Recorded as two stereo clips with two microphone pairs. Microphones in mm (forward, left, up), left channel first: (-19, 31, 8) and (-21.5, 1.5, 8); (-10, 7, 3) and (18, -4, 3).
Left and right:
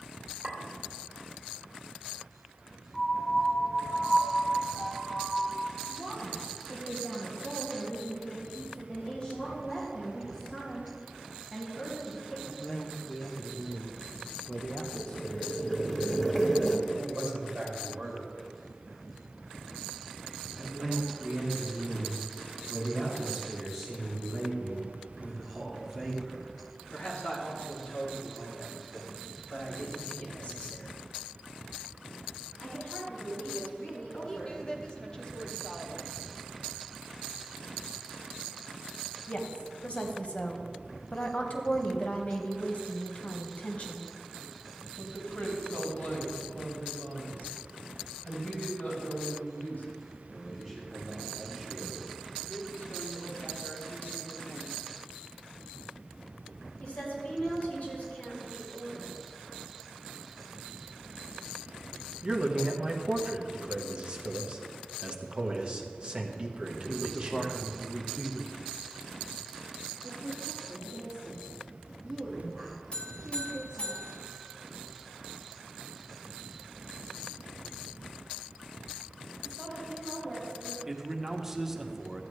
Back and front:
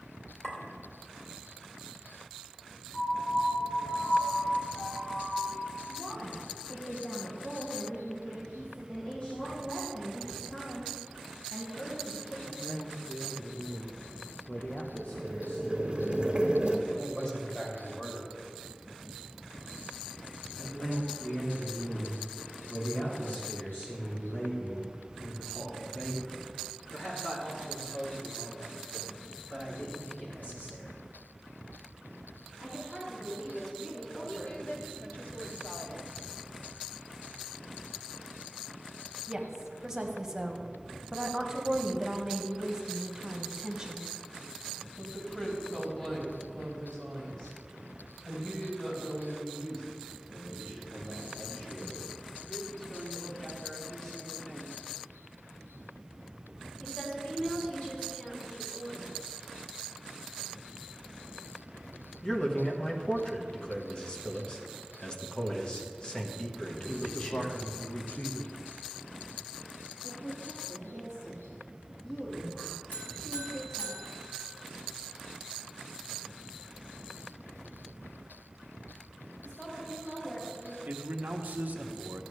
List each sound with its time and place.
0.4 s a clink: 145° right, 2.5 m
2.9 s a piano: 165° right, 3.5 m
5.9 s a woman speaking: 135° left, 2.5 m
12.5 s a man speaking: 130° left, 0.7 m
14.9 s boiling: 15° left, 1.2 m
16.9 s a man speaking: 140° right, 2.5 m
20.6 s a man speaking: 175° left, 2.5 m
26.9 s a man speaking: 140° left, 3.5 m
32.6 s a woman speaking: 90° left, 3 m
34.2 s a woman speaking: 145° left, 1.4 m
39.3 s a woman speaking: 45° left, 1.3 m
45.0 s a woman speaking: 100° left, 3.5 m
50.3 s a man speaking: 175° left, 2.5 m
52.4 s a man speaking: 85° left, 1.5 m
56.8 s a woman speaking: 125° left, 4 m
62.2 s a man speaking: 145° right, 1.3 m
66.9 s a man speaking: 170° left, 1.0 m
70.0 s a woman speaking: 150° right, 2 m
72.9 s a buzzer: 135° left, 2 m
79.4 s a woman speaking: 145° right, 3 m
80.9 s a man speaking: 20° right, 1.0 m